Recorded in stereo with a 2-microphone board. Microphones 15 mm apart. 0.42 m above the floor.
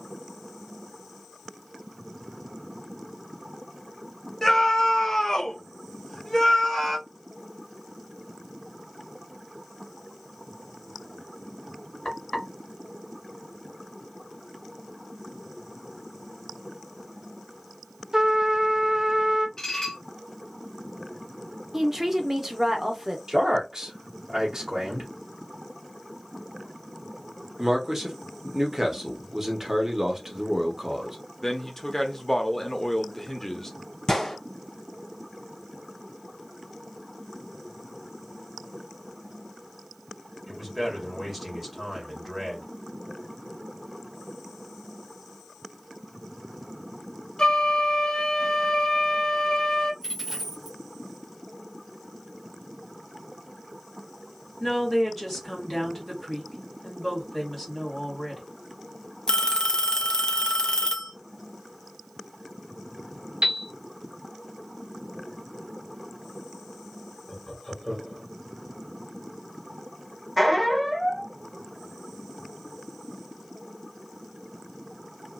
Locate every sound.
4.4 s a scream: 30° left (ahead or behind), 1.3 m; by 7.0 s 35° left (ahead or behind), 1.7 m
12.1 s frying: 35° left (ahead or behind), 2 m
18.1 s a trumpet: 40° right (ahead or behind), 0.7 m
19.6 s dishes clattering: 35° left (ahead or behind), 1.9 m
21.7 s a woman speaking: 20° right (ahead or behind), 0.8 m
23.3 s a man speaking: 40° right (ahead or behind), 1.3 m
27.6 s a man speaking: 25° right (ahead or behind), 0.9 m
31.4 s a man speaking: 20° left (ahead or behind), 0.8 m
34.1 s a gunshot: 35° left (ahead or behind), 2.0 m
40.5 s a man speaking: 10° right (ahead or behind), 1.8 m
47.4 s a flute: 55° left (ahead or behind), 1.2 m
50.0 s a dropped coin: 20° right (ahead or behind), 1.9 m
54.6 s a woman speaking: 5° left (ahead or behind), 2 m
59.3 s a phone ringing: 45° left (ahead or behind), 0.6 m
63.4 s a piano: 50° right (ahead or behind), 1.2 m
67.3 s laughter: 20° left (ahead or behind), 1.8 m
70.4 s a squeak: centre (ahead or behind), 0.9 m